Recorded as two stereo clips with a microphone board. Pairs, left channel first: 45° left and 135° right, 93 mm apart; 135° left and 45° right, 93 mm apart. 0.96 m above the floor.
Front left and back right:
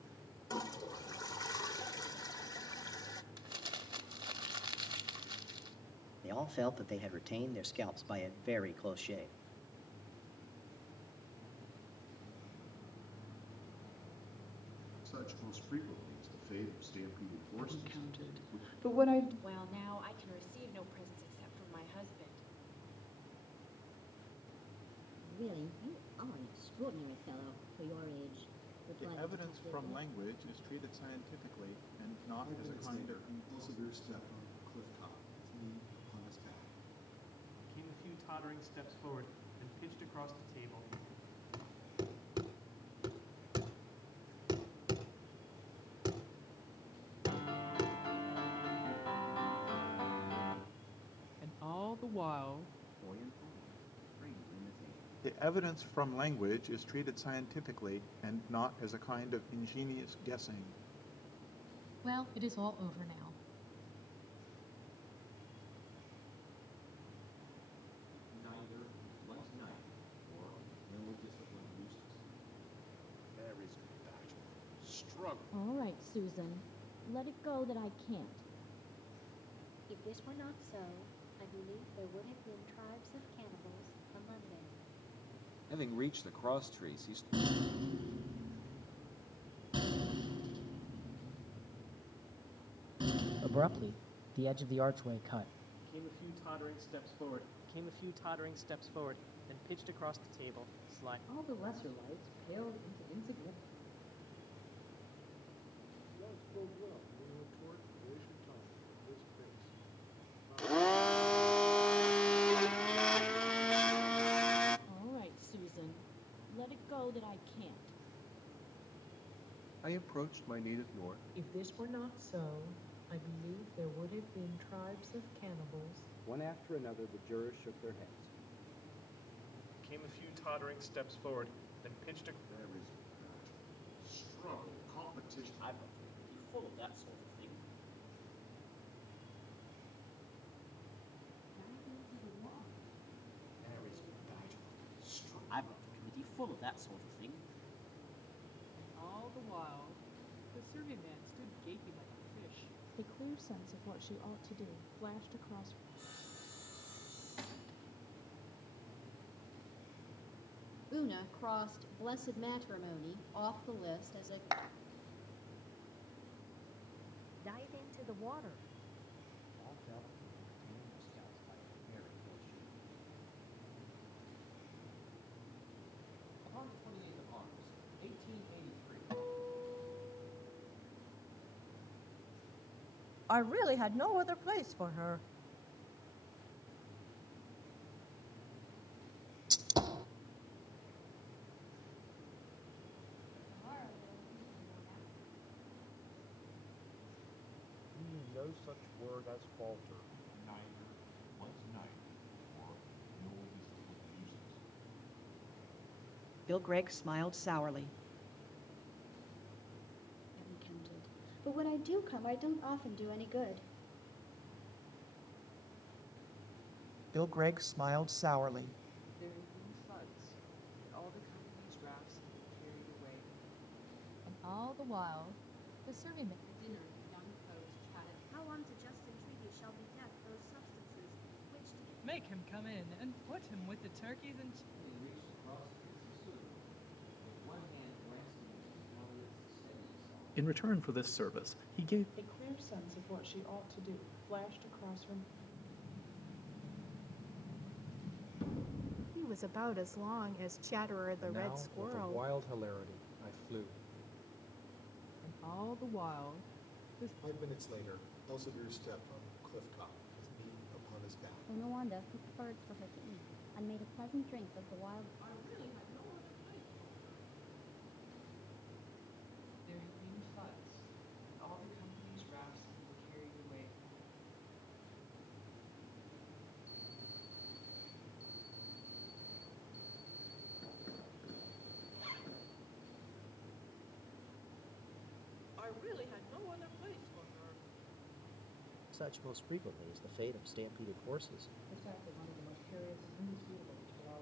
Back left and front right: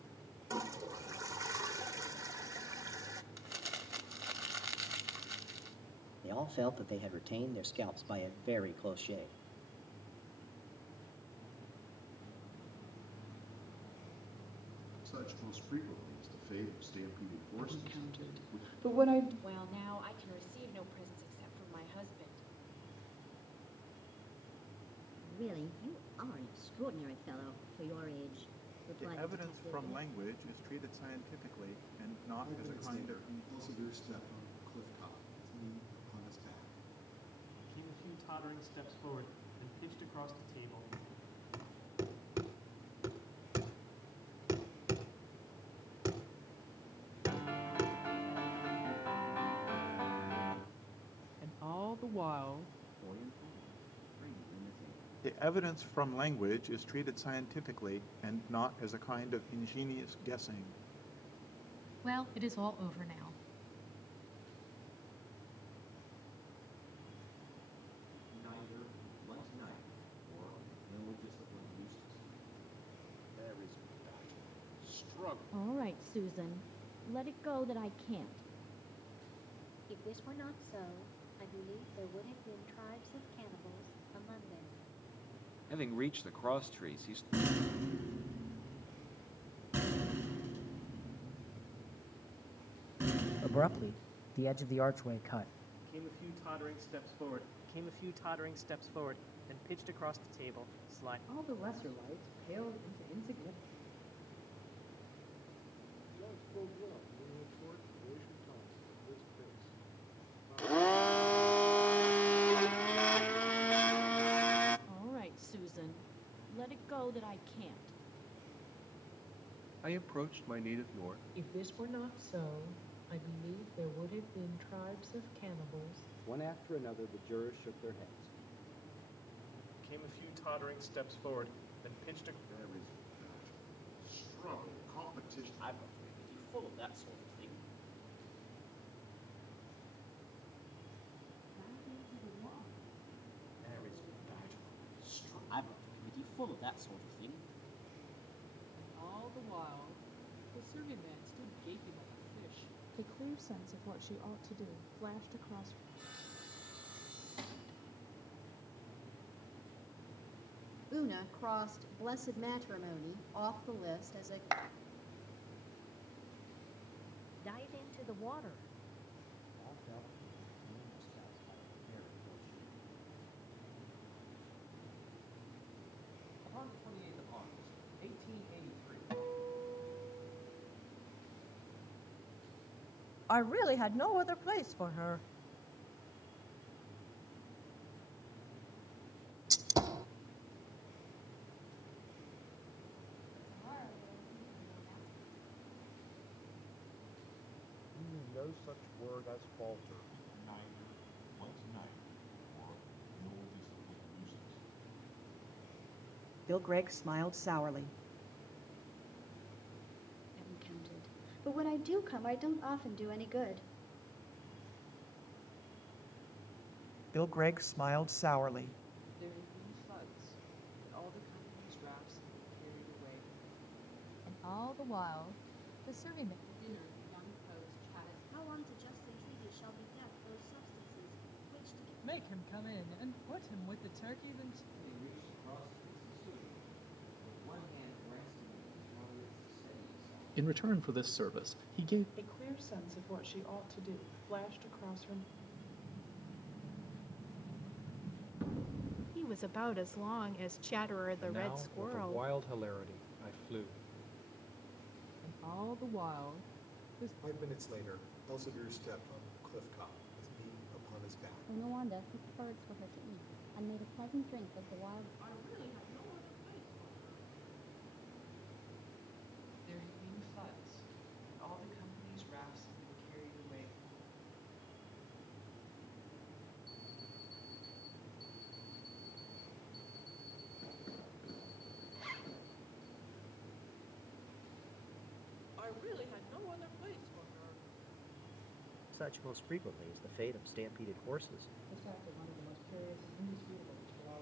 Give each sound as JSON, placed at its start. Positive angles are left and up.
{"t": 0.5, "sound": "a toilet flushing", "azimuth_deg": 0, "distance_m": 1.0}
{"t": 3.4, "sound": "crumpling", "azimuth_deg": -100, "distance_m": 1.3}
{"t": 6.2, "sound": "a man speaking", "azimuth_deg": -50, "distance_m": 1.4}
{"t": 12.2, "sound": "a microwave", "azimuth_deg": 75, "distance_m": 8.0}
{"t": 15.1, "sound": "a man speaking", "azimuth_deg": -15, "distance_m": 7.5}
{"t": 17.6, "sound": "a woman speaking", "azimuth_deg": -30, "distance_m": 4.0}
{"t": 19.4, "sound": "a woman speaking", "azimuth_deg": -30, "distance_m": 4.5}
{"t": 25.2, "sound": "a woman speaking", "azimuth_deg": -115, "distance_m": 1.3}
{"t": 29.0, "sound": "a man speaking", "azimuth_deg": 10, "distance_m": 1.1}
{"t": 32.4, "sound": "a man speaking", "azimuth_deg": 0, "distance_m": 8.0}
{"t": 37.6, "sound": "a man speaking", "azimuth_deg": 95, "distance_m": 2.5}
{"t": 40.9, "sound": "knocking", "azimuth_deg": -90, "distance_m": 3.0}
{"t": 47.3, "sound": "a piano", "azimuth_deg": 20, "distance_m": 5.5}
{"t": 51.4, "sound": "a woman speaking", "azimuth_deg": -45, "distance_m": 0.5}
{"t": 53.0, "sound": "a man speaking", "azimuth_deg": -25, "distance_m": 2.0}
{"t": 55.2, "sound": "a man speaking", "azimuth_deg": 85, "distance_m": 0.8}
{"t": 62.0, "sound": "a woman speaking", "azimuth_deg": -110, "distance_m": 1.2}
{"t": 68.1, "sound": "a man speaking", "azimuth_deg": 0, "distance_m": 9.5}
{"t": 73.4, "sound": "a man speaking", "azimuth_deg": -45, "distance_m": 2.0}
{"t": 75.5, "sound": "a woman speaking", "azimuth_deg": 30, "distance_m": 0.6}
{"t": 79.9, "sound": "a woman speaking", "azimuth_deg": 60, "distance_m": 2.0}
{"t": 85.7, "sound": "a man speaking", "azimuth_deg": 65, "distance_m": 0.8}
{"t": 87.3, "sound": "a rattle", "azimuth_deg": -105, "distance_m": 1.8}
{"t": 93.4, "sound": "a man speaking", "azimuth_deg": -170, "distance_m": 0.5}
{"t": 95.8, "sound": "a man speaking", "azimuth_deg": 10, "distance_m": 2.5}
{"t": 97.6, "sound": "a man speaking", "azimuth_deg": -95, "distance_m": 0.6}
{"t": 101.3, "sound": "a man speaking", "azimuth_deg": 10, "distance_m": 2.5}
{"t": 106.1, "sound": "a man speaking", "azimuth_deg": 60, "distance_m": 3.5}
{"t": 110.6, "sound": "a blender", "azimuth_deg": 100, "distance_m": 0.5}
{"t": 114.9, "sound": "a woman speaking", "azimuth_deg": 50, "distance_m": 1.2}
{"t": 119.8, "sound": "a man speaking", "azimuth_deg": 20, "distance_m": 1.0}
{"t": 121.3, "sound": "a woman speaking", "azimuth_deg": -75, "distance_m": 3.5}
{"t": 126.3, "sound": "a man speaking", "azimuth_deg": 90, "distance_m": 0.8}
{"t": 129.8, "sound": "a man speaking", "azimuth_deg": 85, "distance_m": 2.0}
{"t": 132.5, "sound": "a man speaking", "azimuth_deg": 20, "distance_m": 9.0}
{"t": 135.6, "sound": "a man speaking", "azimuth_deg": 40, "distance_m": 4.0}
{"t": 141.5, "sound": "a woman speaking", "azimuth_deg": 25, "distance_m": 7.5}
{"t": 143.6, "sound": "a man speaking", "azimuth_deg": 60, "distance_m": 7.0}
{"t": 145.5, "sound": "a man speaking", "azimuth_deg": 100, "distance_m": 1.8}
{"t": 148.8, "sound": "a woman speaking", "azimuth_deg": -30, "distance_m": 2.5}
{"t": 153.0, "sound": "a woman speaking", "azimuth_deg": 0, "distance_m": 1.1}
{"t": 155.9, "sound": "sawing", "azimuth_deg": 30, "distance_m": 2.5}
{"t": 157.4, "sound": "a gunshot", "azimuth_deg": -35, "distance_m": 6.0}
{"t": 160.9, "sound": "a woman speaking", "azimuth_deg": 5, "distance_m": 1.5}
{"t": 164.5, "sound": "a clap", "azimuth_deg": -90, "distance_m": 2.0}
{"t": 167.4, "sound": "a woman speaking", "azimuth_deg": -170, "distance_m": 0.7}
{"t": 169.5, "sound": "a man speaking", "azimuth_deg": 90, "distance_m": 3.0}
{"t": 176.4, "sound": "a man speaking", "azimuth_deg": 20, "distance_m": 4.5}
{"t": 179.1, "sound": "a guitar", "azimuth_deg": -85, "distance_m": 3.0}
{"t": 183.3, "sound": "a woman speaking", "azimuth_deg": 180, "distance_m": 0.6}
{"t": 189.5, "sound": "a gunshot", "azimuth_deg": -95, "distance_m": 0.5}
{"t": 193.3, "sound": "a woman speaking", "azimuth_deg": 80, "distance_m": 9.0}
{"t": 197.9, "sound": "a man speaking", "azimuth_deg": 160, "distance_m": 0.8}
{"t": 200.1, "sound": "a man speaking", "azimuth_deg": 80, "distance_m": 7.0}
{"t": 206.5, "sound": "a man speaking", "azimuth_deg": -40, "distance_m": 0.7}
{"t": 210.4, "sound": "a woman speaking", "azimuth_deg": 35, "distance_m": 2.5}
{"t": 217.1, "sound": "a man speaking", "azimuth_deg": -170, "distance_m": 0.6}
{"t": 219.2, "sound": "a woman speaking", "azimuth_deg": -10, "distance_m": 2.5}
{"t": 224.3, "sound": "a woman speaking", "azimuth_deg": 180, "distance_m": 0.6}
{"t": 226.4, "sound": "a woman speaking", "azimuth_deg": -10, "distance_m": 8.5}
{"t": 228.3, "sound": "a woman speaking", "azimuth_deg": 100, "distance_m": 2.5}
{"t": 232.0, "sound": "a woman speaking", "azimuth_deg": 130, "distance_m": 1.0}
{"t": 234.7, "sound": "a man speaking", "azimuth_deg": 0, "distance_m": 7.0}
{"t": 240.4, "sound": "a man speaking", "azimuth_deg": -15, "distance_m": 0.8}
{"t": 242.2, "sound": "a woman speaking", "azimuth_deg": 55, "distance_m": 3.0}
{"t": 245.3, "sound": "an explosion", "azimuth_deg": 20, "distance_m": 5.5}
{"t": 249.2, "sound": "a woman speaking", "azimuth_deg": -155, "distance_m": 0.6}
{"t": 251.2, "sound": "a man speaking", "azimuth_deg": -115, "distance_m": 0.7}
{"t": 255.2, "sound": "a woman speaking", "azimuth_deg": -10, "distance_m": 0.8}
{"t": 257.2, "sound": "a man speaking", "azimuth_deg": 10, "distance_m": 4.0}
{"t": 261.5, "sound": "a woman speaking", "azimuth_deg": -30, "distance_m": 0.6}
{"t": 265.2, "sound": "a woman speaking", "azimuth_deg": 30, "distance_m": 9.0}
{"t": 269.7, "sound": "a woman speaking", "azimuth_deg": 40, "distance_m": 7.0}
{"t": 276.7, "sound": "an alarm clock", "azimuth_deg": 90, "distance_m": 6.5}
{"t": 281.9, "sound": "a zipper", "azimuth_deg": 45, "distance_m": 1.8}
{"t": 285.6, "sound": "a woman speaking", "azimuth_deg": -50, "distance_m": 5.0}
{"t": 288.9, "sound": "a man speaking", "azimuth_deg": -115, "distance_m": 0.6}
{"t": 291.7, "sound": "a man speaking", "azimuth_deg": -25, "distance_m": 5.0}